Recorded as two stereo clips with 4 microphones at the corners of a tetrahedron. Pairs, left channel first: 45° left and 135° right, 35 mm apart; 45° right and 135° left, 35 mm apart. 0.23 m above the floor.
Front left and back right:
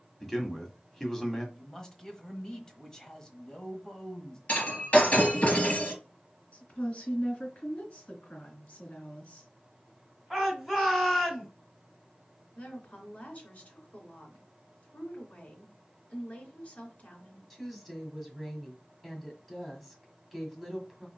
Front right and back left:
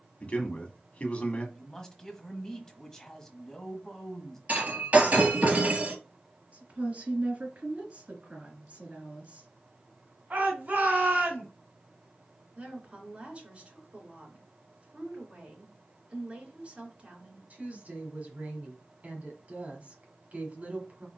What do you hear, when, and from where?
0.2 s a man speaking: 30° right, 1.4 m
1.6 s a man speaking: 5° left, 1.2 m
4.5 s breaking glass: 95° left, 3 m
6.5 s a woman speaking: 95° left, 3 m
10.3 s a shout: 130° left, 2 m
12.6 s a woman speaking: 85° left, 3 m
17.5 s a woman speaking: 125° left, 2.0 m